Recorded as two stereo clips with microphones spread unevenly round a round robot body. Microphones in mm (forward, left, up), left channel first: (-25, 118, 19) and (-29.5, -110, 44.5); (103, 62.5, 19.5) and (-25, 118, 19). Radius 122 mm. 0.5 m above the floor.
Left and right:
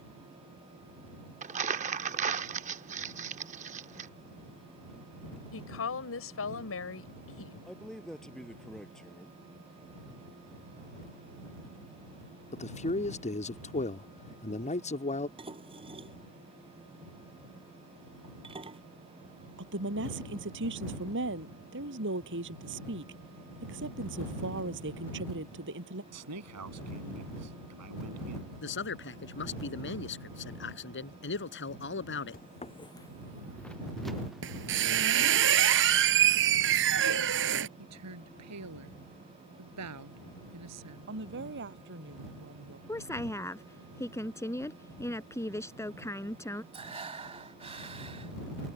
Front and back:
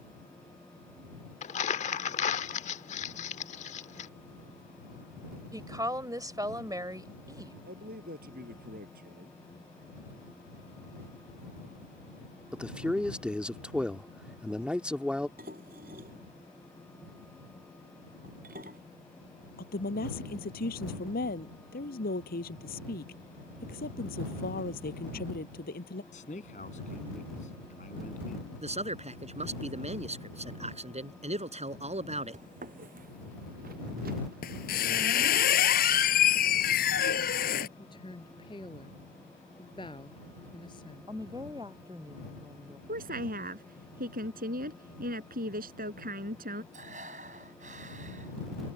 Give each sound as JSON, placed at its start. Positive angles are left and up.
{"t": 1.4, "sound": "crumpling", "azimuth_deg": -35}
{"t": 5.5, "sound": "a woman speaking", "azimuth_deg": 95}
{"t": 7.6, "sound": "a man speaking", "azimuth_deg": 175}
{"t": 12.5, "sound": "a man speaking", "azimuth_deg": 80}
{"t": 15.4, "sound": "dishes clattering", "azimuth_deg": -155}
{"t": 19.6, "sound": "a woman speaking", "azimuth_deg": -50}
{"t": 26.1, "sound": "a man speaking", "azimuth_deg": -80}
{"t": 28.6, "sound": "a man speaking", "azimuth_deg": 125}
{"t": 32.3, "sound": "footsteps", "azimuth_deg": 140}
{"t": 34.4, "sound": "a squeak", "azimuth_deg": -50}
{"t": 37.8, "sound": "a woman speaking", "azimuth_deg": -95}
{"t": 41.1, "sound": "a woman speaking", "azimuth_deg": -130}
{"t": 42.9, "sound": "a woman speaking", "azimuth_deg": 165}
{"t": 46.7, "sound": "breathing", "azimuth_deg": -155}